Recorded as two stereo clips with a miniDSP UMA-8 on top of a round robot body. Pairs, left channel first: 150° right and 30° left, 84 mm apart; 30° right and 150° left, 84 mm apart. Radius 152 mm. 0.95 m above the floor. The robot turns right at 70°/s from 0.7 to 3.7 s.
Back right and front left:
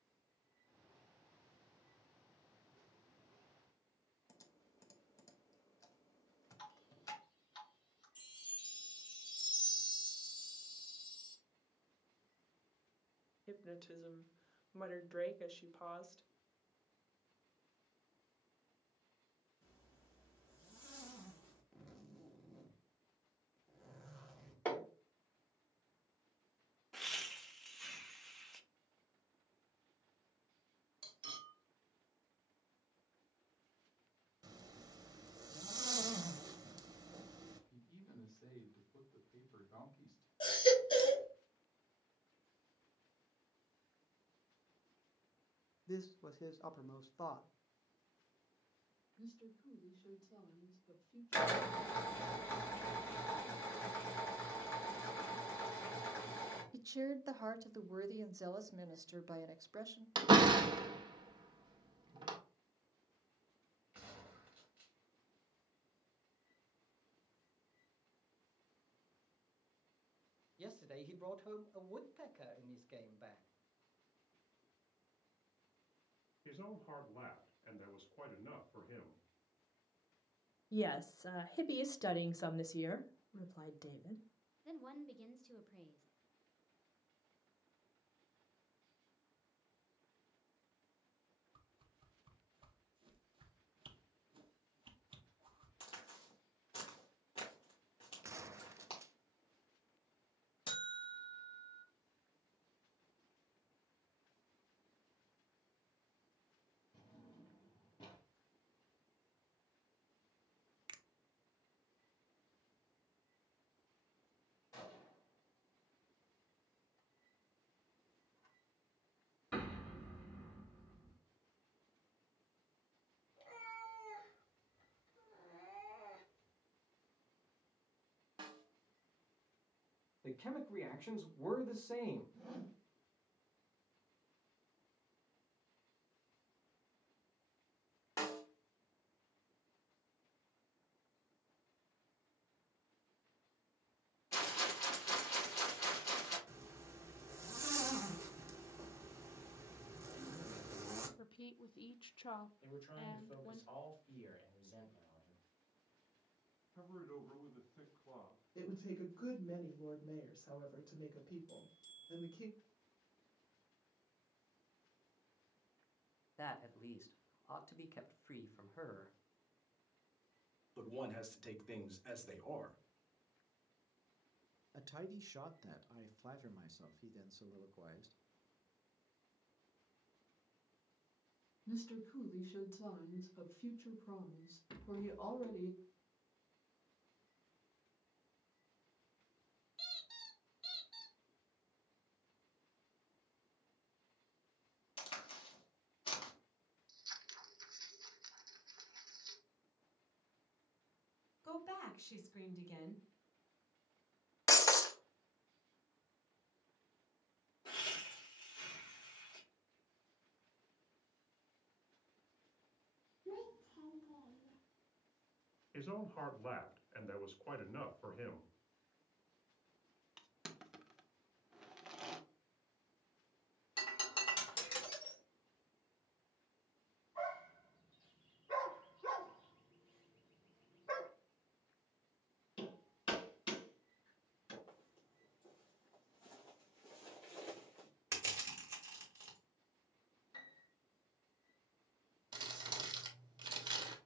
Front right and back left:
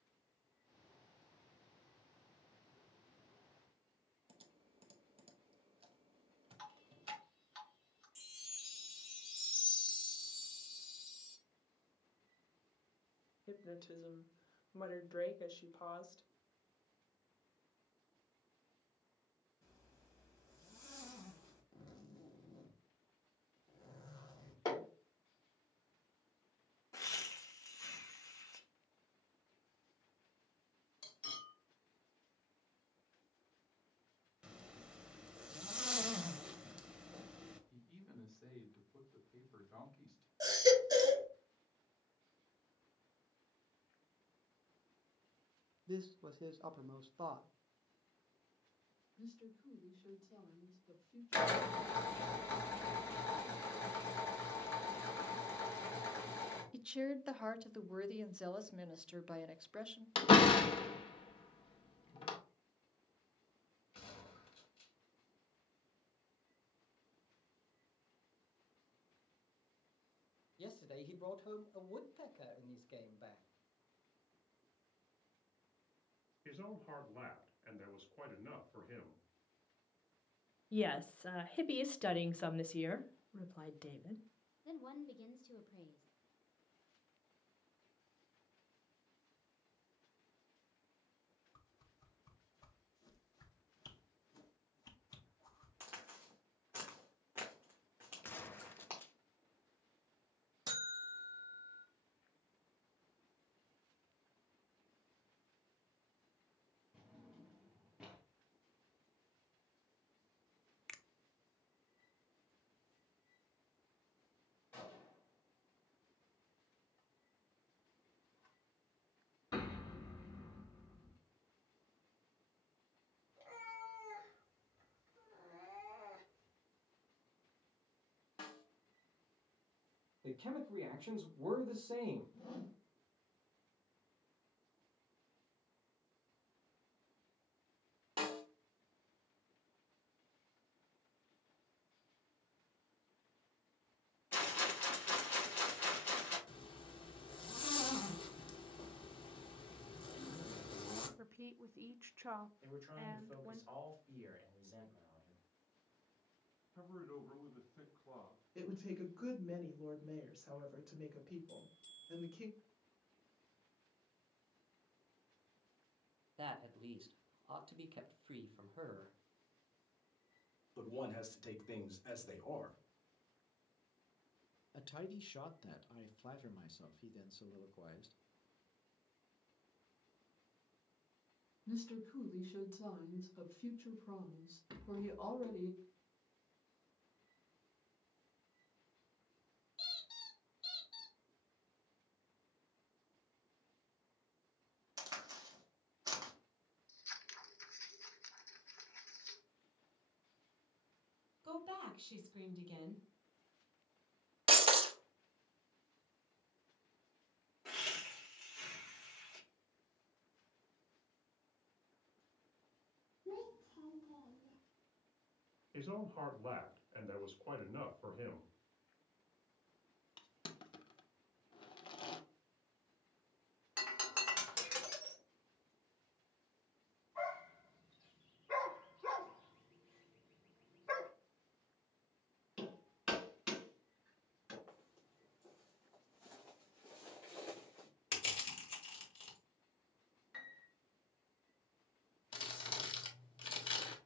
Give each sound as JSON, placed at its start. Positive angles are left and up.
{"t": 4.3, "sound": "typing on a keyboard", "azimuth_deg": 155, "distance_m": 0.6}
{"t": 6.6, "sound": "dripping", "azimuth_deg": -115, "distance_m": 3.0}
{"t": 8.2, "sound": "a chime", "azimuth_deg": -125, "distance_m": 2.0}
{"t": 13.5, "sound": "a woman speaking", "azimuth_deg": -65, "distance_m": 1.1}
{"t": 19.6, "sound": "a zipper", "azimuth_deg": -90, "distance_m": 4.0}
{"t": 21.7, "sound": "a zipper", "azimuth_deg": -65, "distance_m": 1.4}
{"t": 24.6, "sound": "hammering", "azimuth_deg": -80, "distance_m": 1.7}
{"t": 26.9, "sound": "laughter", "azimuth_deg": -65, "distance_m": 1.1}
{"t": 31.0, "sound": "cutlery clinking", "azimuth_deg": 0, "distance_m": 1.2}
{"t": 34.4, "sound": "a zipper", "azimuth_deg": 70, "distance_m": 0.8}
{"t": 37.7, "sound": "a man speaking", "azimuth_deg": -115, "distance_m": 2.5}
{"t": 40.4, "sound": "a baby crying", "azimuth_deg": -165, "distance_m": 1.7}
{"t": 45.9, "sound": "a man speaking", "azimuth_deg": 165, "distance_m": 0.6}
{"t": 49.2, "sound": "a woman speaking", "azimuth_deg": -115, "distance_m": 3.0}
{"t": 51.3, "sound": "a drill", "azimuth_deg": -90, "distance_m": 1.9}
{"t": 56.7, "sound": "a woman speaking", "azimuth_deg": 70, "distance_m": 0.6}
{"t": 60.1, "sound": "a door slam", "azimuth_deg": -5, "distance_m": 0.7}
{"t": 63.9, "sound": "a gunshot", "azimuth_deg": -45, "distance_m": 1.4}
{"t": 70.6, "sound": "a man speaking", "azimuth_deg": -50, "distance_m": 1.0}
{"t": 76.5, "sound": "a man speaking", "azimuth_deg": -130, "distance_m": 3.5}
{"t": 80.7, "sound": "a woman speaking", "azimuth_deg": -105, "distance_m": 0.7}
{"t": 84.7, "sound": "a woman speaking", "azimuth_deg": -65, "distance_m": 0.6}
{"t": 91.5, "sound": "a whoosh", "azimuth_deg": 15, "distance_m": 0.7}
{"t": 95.8, "sound": "a crack", "azimuth_deg": -155, "distance_m": 0.6}
{"t": 98.2, "sound": "a gunshot", "azimuth_deg": 15, "distance_m": 0.7}
{"t": 100.7, "sound": "a buzzer", "azimuth_deg": -165, "distance_m": 1.0}
{"t": 106.9, "sound": "a drawer", "azimuth_deg": -125, "distance_m": 0.5}
{"t": 110.9, "sound": "a finger snap", "azimuth_deg": 55, "distance_m": 0.5}
{"t": 114.7, "sound": "a gunshot", "azimuth_deg": -100, "distance_m": 3.0}
{"t": 119.5, "sound": "an explosion", "azimuth_deg": -80, "distance_m": 2.0}
{"t": 123.4, "sound": "a cat meowing", "azimuth_deg": -145, "distance_m": 2.5}
{"t": 128.4, "sound": "a snare drum", "azimuth_deg": 0, "distance_m": 0.6}
{"t": 130.2, "sound": "a man speaking", "azimuth_deg": 135, "distance_m": 1.1}
{"t": 132.3, "sound": "a whoosh", "azimuth_deg": -65, "distance_m": 1.8}
{"t": 138.2, "sound": "a snare drum", "azimuth_deg": 150, "distance_m": 1.4}
{"t": 144.3, "sound": "a rattle", "azimuth_deg": -95, "distance_m": 3.0}
{"t": 146.5, "sound": "a zipper", "azimuth_deg": -30, "distance_m": 1.1}
{"t": 151.2, "sound": "a woman speaking", "azimuth_deg": -150, "distance_m": 0.5}
{"t": 152.6, "sound": "a man speaking", "azimuth_deg": -145, "distance_m": 2.0}
{"t": 156.8, "sound": "a man speaking", "azimuth_deg": -90, "distance_m": 3.5}
{"t": 158.6, "sound": "a woman speaking", "azimuth_deg": -125, "distance_m": 1.5}
{"t": 161.5, "sound": "a bell", "azimuth_deg": -105, "distance_m": 3.5}
{"t": 166.4, "sound": "a man speaking", "azimuth_deg": 150, "distance_m": 0.7}
{"t": 170.8, "sound": "a man speaking", "azimuth_deg": -65, "distance_m": 1.5}
{"t": 174.7, "sound": "a man speaking", "azimuth_deg": -15, "distance_m": 0.6}
{"t": 181.7, "sound": "a woman speaking", "azimuth_deg": -90, "distance_m": 1.5}
{"t": 184.7, "sound": "a rattle", "azimuth_deg": -175, "distance_m": 1.0}
{"t": 189.8, "sound": "a squeak", "azimuth_deg": -65, "distance_m": 1.4}
{"t": 195.0, "sound": "a crack", "azimuth_deg": -160, "distance_m": 1.3}
{"t": 196.9, "sound": "scissors", "azimuth_deg": 25, "distance_m": 0.8}
{"t": 201.4, "sound": "a woman speaking", "azimuth_deg": 155, "distance_m": 1.7}
{"t": 204.5, "sound": "breaking glass", "azimuth_deg": 155, "distance_m": 0.6}
{"t": 207.7, "sound": "laughter", "azimuth_deg": -120, "distance_m": 3.0}
{"t": 213.2, "sound": "a child speaking", "azimuth_deg": -80, "distance_m": 3.0}
{"t": 215.7, "sound": "a man speaking", "azimuth_deg": 135, "distance_m": 1.7}
{"t": 220.2, "sound": "crushing", "azimuth_deg": -55, "distance_m": 0.6}
{"t": 223.8, "sound": "breaking glass", "azimuth_deg": -130, "distance_m": 2.5}
{"t": 227.2, "sound": "a dog barking", "azimuth_deg": -110, "distance_m": 3.5}
{"t": 232.6, "sound": "hammering", "azimuth_deg": -125, "distance_m": 3.0}
{"t": 234.7, "sound": "footsteps", "azimuth_deg": -135, "distance_m": 3.0}
{"t": 238.1, "sound": "crushing", "azimuth_deg": -30, "distance_m": 1.1}
{"t": 240.3, "sound": "a piano", "azimuth_deg": -130, "distance_m": 2.0}
{"t": 242.3, "sound": "crumpling", "azimuth_deg": -5, "distance_m": 1.1}